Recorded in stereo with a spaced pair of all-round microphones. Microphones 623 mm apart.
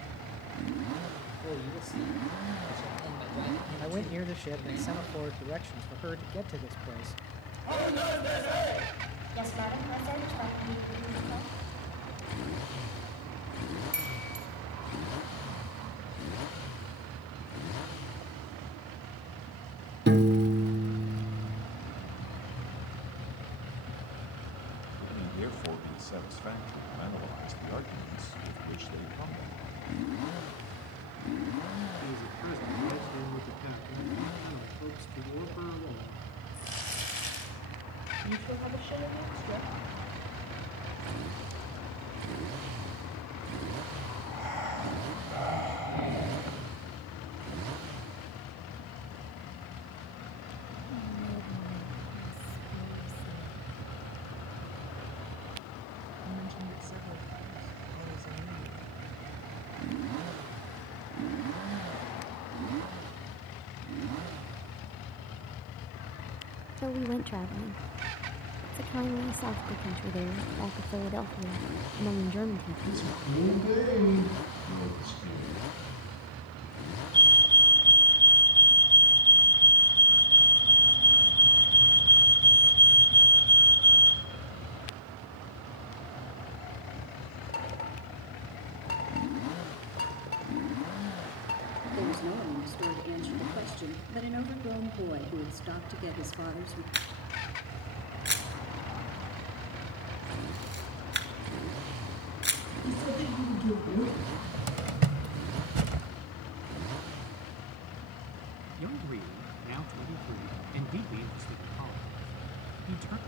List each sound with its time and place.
1.4 s a man speaking: 5° left (ahead or behind), 3.5 m; by 4.8 s 15° right (ahead or behind), 5 m
3.8 s a man speaking: centre (ahead or behind), 1.1 m
7.7 s a shout: 50° right (ahead or behind), 3 m
9.3 s a woman speaking: 45° right (ahead or behind), 7 m
13.9 s a chime: 65° right (ahead or behind), 2 m
20.1 s a piano: 20° right (ahead or behind), 0.8 m
25.0 s a man speaking: 60° left (ahead or behind), 2.5 m
32.0 s a man speaking: 30° left (ahead or behind), 3 m
36.5 s crumpling: 75° left (ahead or behind), 9 m
38.2 s a woman speaking: 75° right (ahead or behind), 1.7 m
44.3 s breathing: 55° right (ahead or behind), 4.5 m
50.9 s whispering: 60° left (ahead or behind), 0.6 m
56.2 s a woman speaking: 20° right (ahead or behind), 1.7 m
66.8 s a woman speaking: 5° left (ahead or behind), 0.6 m
72.8 s a man speaking: 30° left (ahead or behind), 7 m
77.1 s a fire alarm: 20° right (ahead or behind), 1.1 m
87.5 s knocking: 75° left (ahead or behind), 3.5 m
92.0 s a woman speaking: 20° right (ahead or behind), 2.5 m
96.9 s a camera shutter: 15° right (ahead or behind), 2 m
102.8 s a woman speaking: 20° left (ahead or behind), 9.5 m
104.2 s a cupboard door: 55° right (ahead or behind), 1.0 m
108.8 s a man speaking: 30° right (ahead or behind), 1.0 m